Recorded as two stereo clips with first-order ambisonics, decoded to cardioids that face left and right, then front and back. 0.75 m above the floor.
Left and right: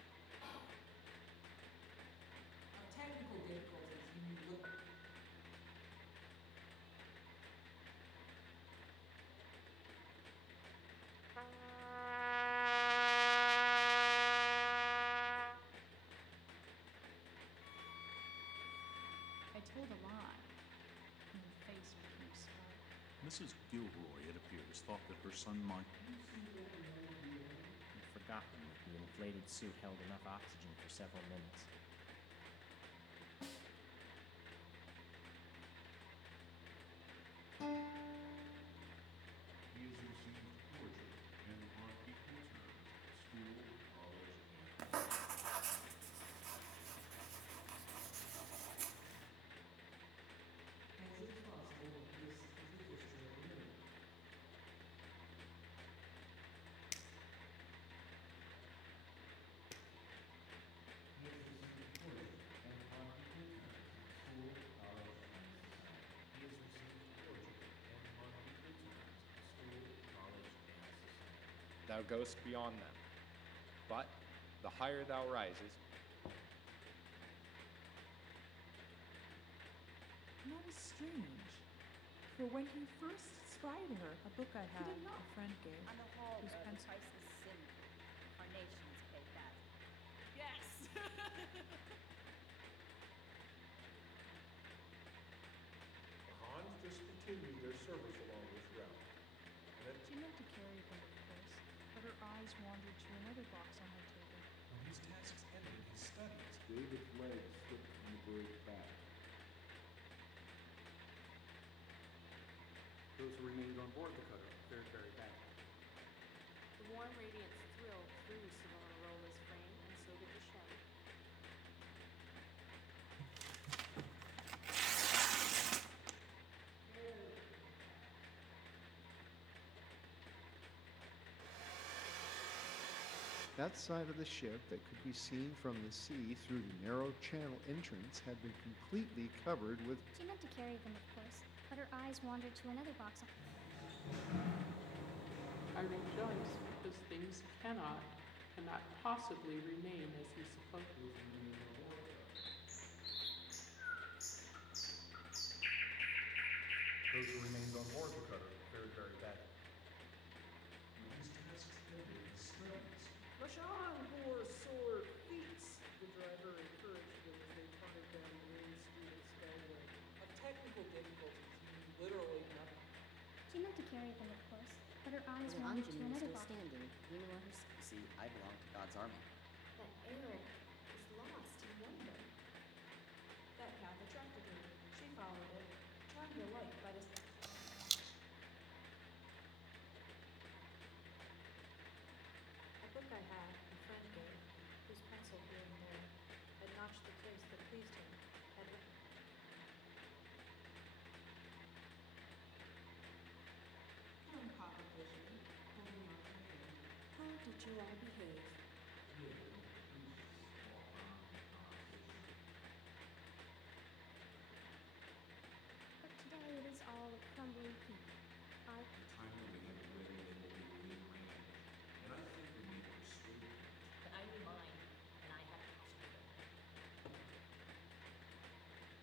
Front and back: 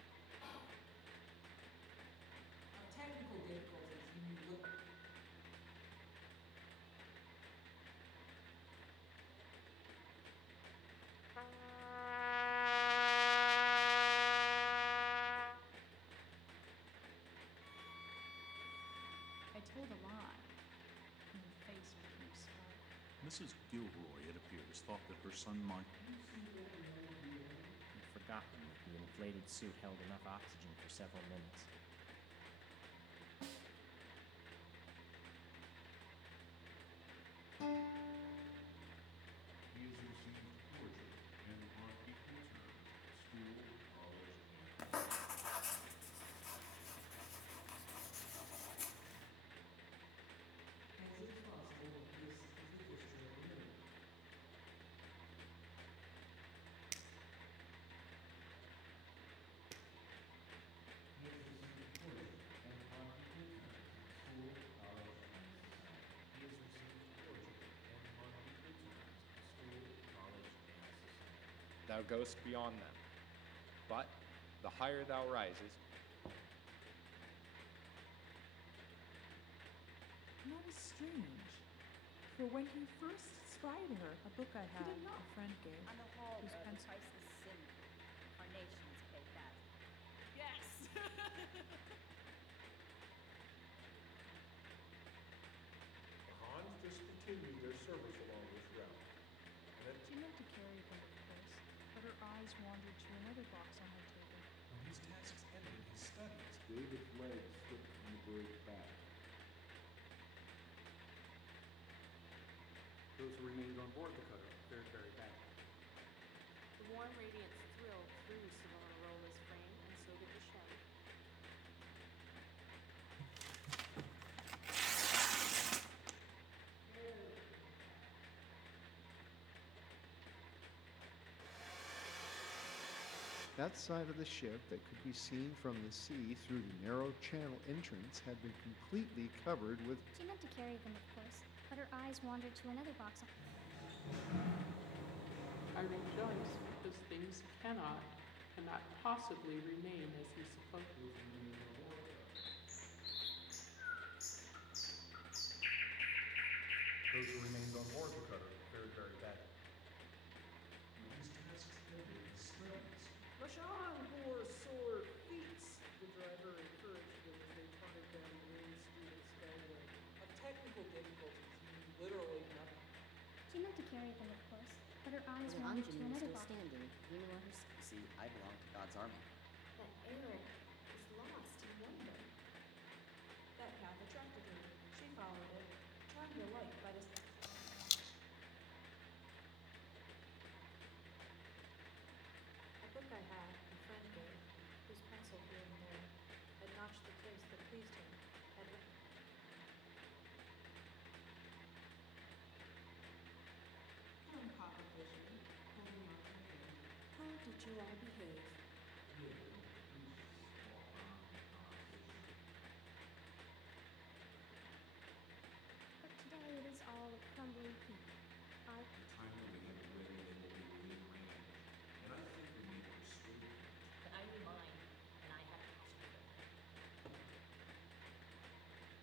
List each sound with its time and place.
0.4 s whispering: 50° left, 0.8 m
2.8 s a woman speaking: 75° left, 6 m
4.6 s a piano: 175° left, 3 m
11.4 s a trumpet: 15° right, 1.0 m
17.6 s a violin: 85° left, 3 m
19.5 s a woman speaking: 90° right, 1.8 m
23.2 s a man speaking: 105° left, 0.8 m
26.0 s a man speaking: 55° left, 6.5 m
27.9 s a man speaking: 145° left, 0.7 m
33.4 s a snare drum: 165° left, 1.4 m
37.6 s a guitar: 35° left, 6 m
39.7 s a man speaking: 20° right, 7 m
44.8 s writing: 50° right, 1.9 m
51.0 s a man speaking: straight ahead, 6.5 m
56.9 s a finger snap: 135° left, 1.8 m
61.2 s a man speaking: 80° left, 4.5 m
66.3 s a man speaking: 110° left, 3 m
71.9 s a man speaking: 155° right, 0.7 m
76.2 s knocking: 120° left, 1.0 m
80.4 s a woman speaking: 10° right, 0.7 m
84.2 s a woman speaking: 45° left, 0.8 m
85.9 s a woman speaking: 90° right, 1.4 m
90.3 s laughter: 15° left, 1.0 m
96.3 s a man speaking: 5° right, 3 m
100.0 s a woman speaking: 15° right, 0.7 m
104.7 s a man speaking: 110° right, 3.5 m
106.7 s a man speaking: 75° left, 1.6 m
113.2 s a man speaking: 55° left, 1.9 m
116.8 s a woman speaking: 170° left, 1.3 m
123.2 s tearing paper: 130° right, 0.6 m
126.8 s a woman speaking: straight ahead, 7.5 m
131.4 s a hair dryer: 90° right, 3 m
133.6 s a man speaking: 10° left, 0.5 m
140.1 s a woman speaking: 140° right, 0.8 m
143.4 s a sliding door: 50° left, 10 m
145.8 s a woman speaking: 25° left, 2 m
150.9 s a man speaking: 105° left, 9.5 m
152.3 s a bird: 40° left, 7 m
157.1 s a man speaking: 40° left, 3 m
161.0 s a man speaking: 120° left, 9 m
163.4 s a woman speaking: 60° left, 2 m
170.2 s a woman speaking: 105° right, 3.5 m
173.5 s a woman speaking: 45° left, 1.2 m
175.5 s a woman speaking: 160° right, 0.8 m
177.8 s a man speaking: 45° left, 1.4 m
179.8 s a woman speaking: 15° left, 2.5 m
183.6 s a woman speaking: 145° left, 3.5 m
187.2 s a camera shutter: 15° right, 1.0 m
192.8 s a woman speaking: 105° left, 2.0 m
204.2 s a woman speaking: 5° right, 5.5 m
207.2 s a woman speaking: 100° right, 2 m
209.1 s a man speaking: 115° left, 8 m
216.0 s a woman speaking: 50° left, 1.0 m
218.9 s a man speaking: 40° left, 7.5 m
224.0 s a woman speaking: 140° left, 3 m
227.1 s a cupboard door: 100° left, 3 m